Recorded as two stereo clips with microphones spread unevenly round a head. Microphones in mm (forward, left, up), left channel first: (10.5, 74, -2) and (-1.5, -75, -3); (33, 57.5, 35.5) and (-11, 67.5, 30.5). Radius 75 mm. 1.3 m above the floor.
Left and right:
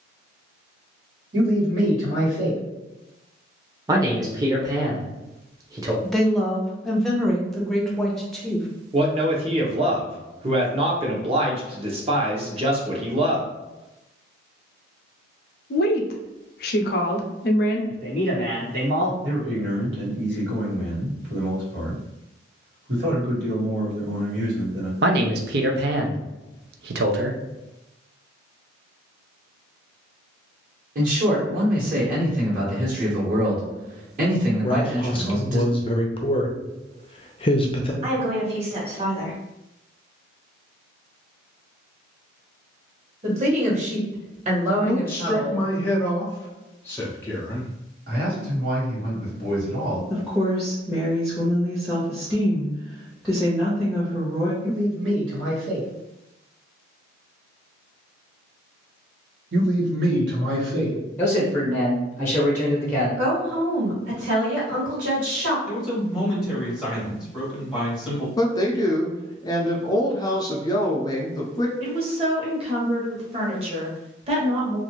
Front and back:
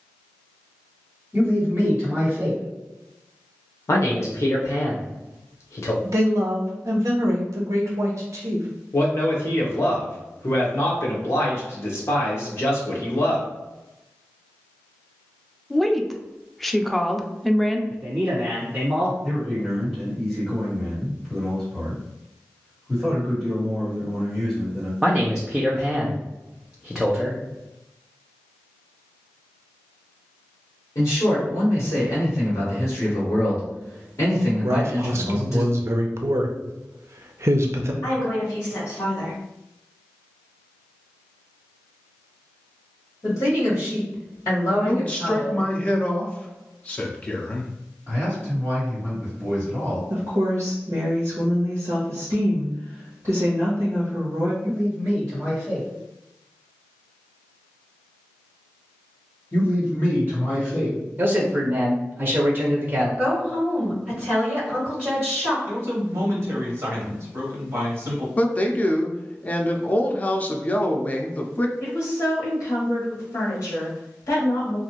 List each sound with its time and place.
1.3 s a man speaking: 110° right, 1.5 m
3.9 s a man speaking: 30° right, 0.7 m
6.0 s a woman speaking: 175° left, 0.7 m
8.9 s a man speaking: 50° right, 0.8 m
15.7 s a woman speaking: 80° left, 0.5 m
17.9 s a man speaking: 125° right, 1.7 m
19.2 s a man speaking: 110° right, 1.5 m
25.0 s a man speaking: 105° right, 0.6 m
30.9 s a man speaking: 60° right, 1.1 m
34.6 s a man speaking: 145° left, 0.5 m
38.0 s a woman speaking: 45° right, 1.3 m
43.2 s a woman speaking: 50° right, 1.3 m
44.9 s a man speaking: 30° left, 0.5 m
48.1 s a man speaking: 120° right, 1.7 m
50.1 s a woman speaking: 175° right, 1.0 m
54.6 s a man speaking: 100° right, 1.5 m
59.5 s a man speaking: 80° right, 1.1 m
61.2 s a man speaking: 160° left, 0.7 m
63.2 s a woman speaking: 110° right, 1.8 m
65.7 s a man speaking: straight behind, 1.1 m
68.4 s a man speaking: 35° left, 0.5 m
71.8 s a woman speaking: 40° right, 1.0 m